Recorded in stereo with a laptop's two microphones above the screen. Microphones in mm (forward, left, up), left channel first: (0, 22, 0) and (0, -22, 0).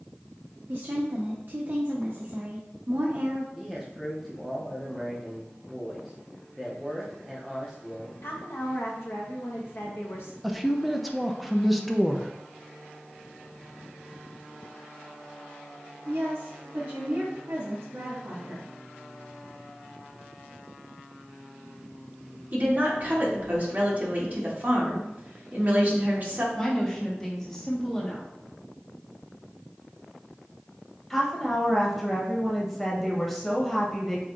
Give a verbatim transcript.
We strengthen it, two things are necessary. More air. He has proved to all other Remington boys that worth and honest dealing. Half an hour after everyone had said they were... A few minutes walk from this door. Yes, but your mere presence gratified her. He did not covet the post relatively to the farm. In relation to herself, my notion of things is simple enough. Half an hour after everyone had said they were so happy they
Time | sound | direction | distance
0.7 | a woman speaking | 50° right (ahead or behind) | 1.0 m
3.5 | a man speaking | centre (ahead or behind) | 0.6 m
8.2 | a woman speaking | 60° left (ahead or behind) | 1.0 m
10.4 | a woman speaking | centre (ahead or behind) | 0.6 m
16.1 | a woman speaking | 55° right (ahead or behind) | 2 m
22.5 | a woman speaking | 40° right (ahead or behind) | 1.9 m
26.6 | a woman speaking | 10° left (ahead or behind) | 1.4 m
31.1 | a woman speaking | 5° left (ahead or behind) | 1.0 m